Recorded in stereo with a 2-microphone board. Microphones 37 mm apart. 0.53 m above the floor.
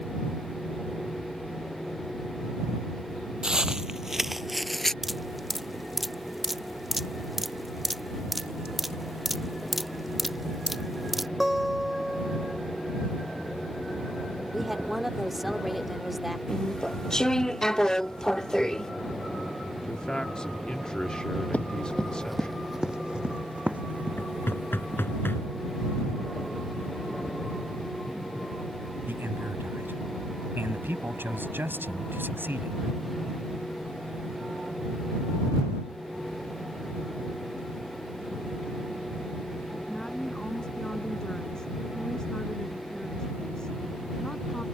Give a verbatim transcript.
We had one of those celebrated dinners that... Chewing Apple, Part three. Two facts of interest shared in these conceptions. The emperor died, and the people chose Justin to succeed him.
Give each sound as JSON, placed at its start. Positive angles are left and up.
{"t": 3.4, "sound": "footsteps", "side_deg": -20}
{"t": 5.0, "sound": "dripping", "side_deg": 0}
{"t": 11.4, "sound": "a guitar", "side_deg": -10}
{"t": 14.5, "sound": "a woman speaking", "side_deg": -5}
{"t": 16.5, "sound": "chewing", "side_deg": 15}
{"t": 19.9, "sound": "a man speaking", "side_deg": 25}
{"t": 21.5, "sound": "running footsteps", "side_deg": 35}
{"t": 24.2, "sound": "knocking", "side_deg": 75}
{"t": 29.1, "sound": "a man speaking", "side_deg": -70}
{"t": 39.9, "sound": "a woman speaking", "side_deg": 15}